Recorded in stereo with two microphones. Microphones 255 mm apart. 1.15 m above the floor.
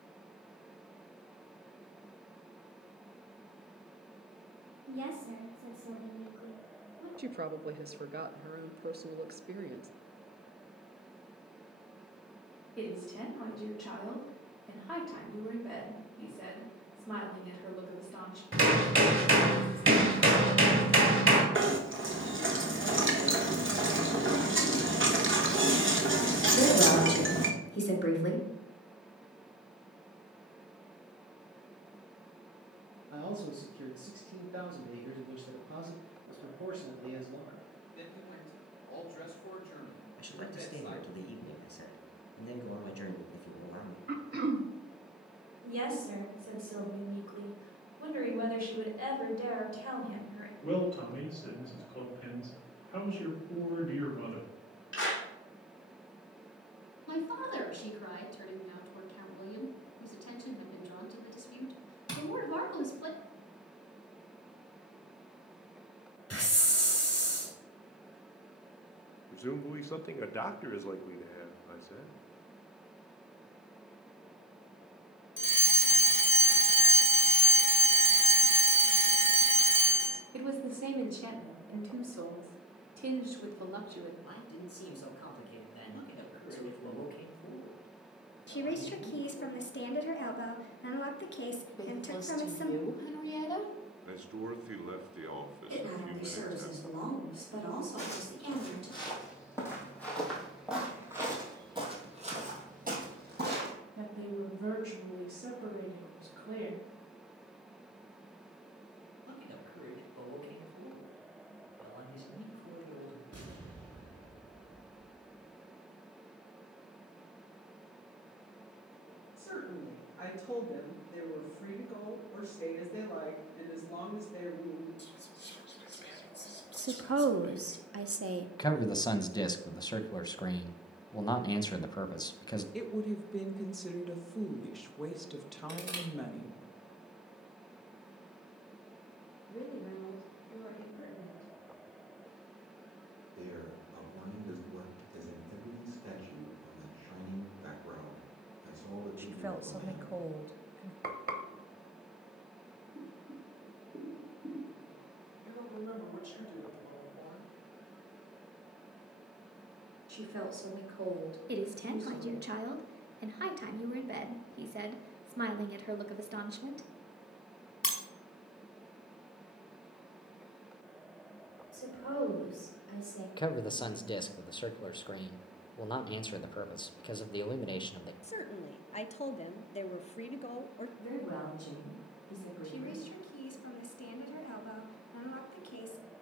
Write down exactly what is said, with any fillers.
Yes, sir, said Sylvia meekly. She probably has forgotten her own personal experience. It is ten, my dear child, and high time you were in bed, he said, smiling at her look of astonishment. Very well, he said briefly. I also secured sixteen thousand acres of which the deposit was proportionately as large. All dressed for a journey. I should like to stay here till the evening, I said, and then go on my journey if you will allow me. Yes, sir, said Sylvia meekly, wondering whether she would ever dare tell him her. Well, Tommy, said Missus Clothpens, how is your poor dear mother? My father, she cried, turning now toward Count William, whose attention had been drawn to the dispute. The Lord of Arkell is split. Presumably something a doctor is likely to have, I said. It was the same enchantment in two souls, tinged with voluptuous. Life didn't seem so complicated then. It occurred to Lobo came forward. She raised her keys from the stand at her elbow, unlocked the case, and took from it some... You, Henrietta? As Dorothy left the office... It not only serves as belongs, but also as the end. That they were virtually separated was clear. Certainly. I told them they were free to go or stay as they liked, and as long as their needs. Suppose, I say... Cover the sun's disk with a circular screen will not answer the purpose, because... It would have been considered a foolish waste of time and money. Really, Reynolds, you are impertinent. Their outline has worked as an ebony statue on that shining background. That's all that she felt suddenly cold. I don't remember what you did with the little boy. She felt suddenly cold. It is ten, my dear child, and high time you were in bed, he said, smiling at her look of astonishment. Suppose, I say... Cover the sun's disk with a circular screen will not answer the purpose because of the illumination of the... Certainly. I told them they were free to go or... Very well, Jane. She raised her keys from the stand at her elbow, unlocked the case,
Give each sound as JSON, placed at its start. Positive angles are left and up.
{"t": 4.9, "sound": "a woman speaking", "side_deg": -80, "distance_m": 2.0}
{"t": 7.2, "sound": "a woman speaking", "side_deg": -40, "distance_m": 0.6}
{"t": 12.8, "sound": "a woman speaking", "side_deg": 0, "distance_m": 2.0}
{"t": 18.5, "sound": "hammering", "side_deg": -55, "distance_m": 1.6}
{"t": 21.6, "sound": "knocking", "side_deg": -50, "distance_m": 1.1}
{"t": 26.5, "sound": "a woman speaking", "side_deg": 40, "distance_m": 2.5}
{"t": 33.1, "sound": "a man speaking", "side_deg": -65, "distance_m": 1.1}
{"t": 37.9, "sound": "a man speaking", "side_deg": 35, "distance_m": 3.5}
{"t": 40.2, "sound": "a man speaking", "side_deg": 65, "distance_m": 1.4}
{"t": 44.1, "sound": "throat clearing", "side_deg": -40, "distance_m": 1.0}
{"t": 45.6, "sound": "a woman speaking", "side_deg": -80, "distance_m": 4.5}
{"t": 50.6, "sound": "a man speaking", "side_deg": 25, "distance_m": 3.0}
{"t": 54.9, "sound": "a clap", "side_deg": 50, "distance_m": 2.0}
{"t": 57.1, "sound": "a woman speaking", "side_deg": 70, "distance_m": 2.5}
{"t": 62.1, "sound": "tapping", "side_deg": 15, "distance_m": 3.0}
{"t": 66.3, "sound": "a hiss", "side_deg": 65, "distance_m": 2.5}
{"t": 69.3, "sound": "a man speaking", "side_deg": 10, "distance_m": 0.7}
{"t": 75.4, "sound": "a fire alarm", "side_deg": -50, "distance_m": 2.0}
{"t": 80.3, "sound": "a woman speaking", "side_deg": -85, "distance_m": 1.8}
{"t": 84.2, "sound": "a man speaking", "side_deg": 65, "distance_m": 1.3}
{"t": 85.9, "sound": "a man speaking", "side_deg": 35, "distance_m": 1.6}
{"t": 88.5, "sound": "a woman speaking", "side_deg": 45, "distance_m": 1.2}
{"t": 91.8, "sound": "a woman speaking", "side_deg": 15, "distance_m": 1.5}
{"t": 94.0, "sound": "a man speaking", "side_deg": -60, "distance_m": 0.9}
{"t": 95.7, "sound": "a woman speaking", "side_deg": -85, "distance_m": 4.5}
{"t": 98.0, "sound": "footsteps", "side_deg": 25, "distance_m": 3.0}
{"t": 104.0, "sound": "a woman speaking", "side_deg": -65, "distance_m": 2.0}
{"t": 109.3, "sound": "a man speaking", "side_deg": -70, "distance_m": 3.0}
{"t": 113.3, "sound": "an explosion", "side_deg": -85, "distance_m": 5.0}
{"t": 119.4, "sound": "a woman speaking", "side_deg": 10, "distance_m": 2.0}
{"t": 125.0, "sound": "whispering", "side_deg": 45, "distance_m": 1.6}
{"t": 126.8, "sound": "a woman speaking", "side_deg": -60, "distance_m": 0.7}
{"t": 128.6, "sound": "a man speaking", "side_deg": 15, "distance_m": 0.6}
{"t": 132.7, "sound": "a woman speaking", "side_deg": 0, "distance_m": 1.1}
{"t": 135.7, "sound": "crushing", "side_deg": -40, "distance_m": 2.5}
{"t": 139.5, "sound": "a woman speaking", "side_deg": 10, "distance_m": 1.7}
{"t": 143.4, "sound": "a man speaking", "side_deg": -80, "distance_m": 4.0}
{"t": 149.2, "sound": "a woman speaking", "side_deg": -10, "distance_m": 0.8}
{"t": 151.0, "sound": "frying", "side_deg": -35, "distance_m": 1.1}
{"t": 152.9, "sound": "boiling", "side_deg": -20, "distance_m": 1.3}
{"t": 155.4, "sound": "a woman speaking", "side_deg": -70, "distance_m": 3.0}
{"t": 160.1, "sound": "a woman speaking", "side_deg": -85, "distance_m": 2.0}
{"t": 161.5, "sound": "a woman speaking", "side_deg": -40, "distance_m": 0.9}
{"t": 167.8, "sound": "breaking glass", "side_deg": 60, "distance_m": 1.2}
{"t": 171.7, "sound": "a woman speaking", "side_deg": 50, "distance_m": 4.5}
{"t": 173.4, "sound": "a man speaking", "side_deg": 20, "distance_m": 0.6}
{"t": 178.2, "sound": "a woman speaking", "side_deg": 25, "distance_m": 0.5}
{"t": 181.0, "sound": "a woman speaking", "side_deg": 70, "distance_m": 3.0}
{"t": 182.6, "sound": "a woman speaking", "side_deg": 70, "distance_m": 1.8}